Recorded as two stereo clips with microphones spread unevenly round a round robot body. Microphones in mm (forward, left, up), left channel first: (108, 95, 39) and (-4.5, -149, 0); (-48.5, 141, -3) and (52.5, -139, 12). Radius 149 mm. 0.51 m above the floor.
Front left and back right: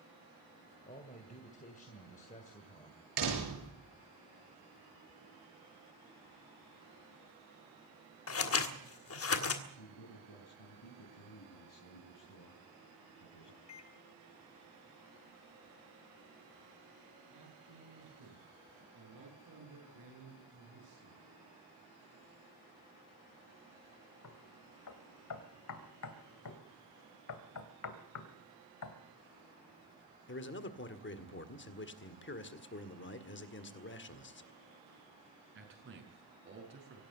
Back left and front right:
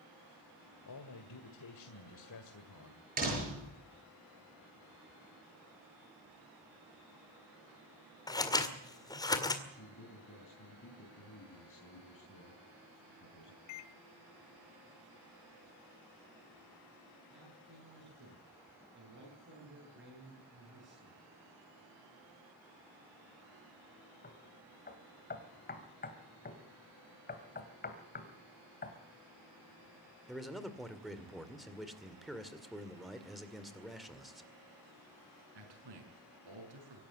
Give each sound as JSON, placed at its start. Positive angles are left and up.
{"t": 0.8, "sound": "a man speaking", "azimuth_deg": 135, "distance_m": 2.0}
{"t": 3.2, "sound": "a door slam", "azimuth_deg": -135, "distance_m": 8.0}
{"t": 8.3, "sound": "scissors", "azimuth_deg": 35, "distance_m": 2.0}
{"t": 9.8, "sound": "a man speaking", "azimuth_deg": 65, "distance_m": 4.0}
{"t": 13.7, "sound": "a microwave", "azimuth_deg": 140, "distance_m": 1.3}
{"t": 17.3, "sound": "a man speaking", "azimuth_deg": -125, "distance_m": 9.5}
{"t": 24.2, "sound": "knocking", "azimuth_deg": 50, "distance_m": 2.5}
{"t": 30.3, "sound": "a man speaking", "azimuth_deg": 20, "distance_m": 2.0}
{"t": 35.5, "sound": "a man speaking", "azimuth_deg": -70, "distance_m": 6.0}